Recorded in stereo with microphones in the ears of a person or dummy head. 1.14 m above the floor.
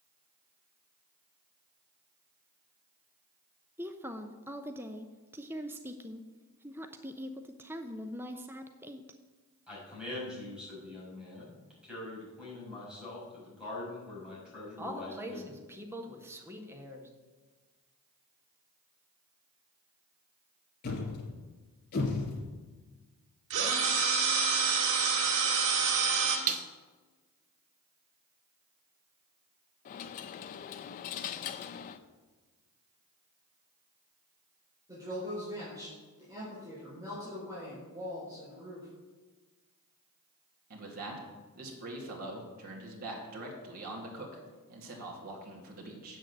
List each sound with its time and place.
3.8 s a woman speaking: 10° right (ahead or behind), 0.6 m
9.7 s a man speaking: 5° right (ahead or behind), 6 m
14.8 s a man speaking: 10° right (ahead or behind), 1.4 m
20.8 s a thud: 50° left (ahead or behind), 3 m
23.5 s a drill: 70° right (ahead or behind), 2 m
26.5 s a snare drum: 40° right (ahead or behind), 1.1 m
29.9 s a dropped coin: 45° left (ahead or behind), 0.6 m
34.9 s a woman speaking: 15° right (ahead or behind), 4 m
40.7 s a man speaking: 50° right (ahead or behind), 2 m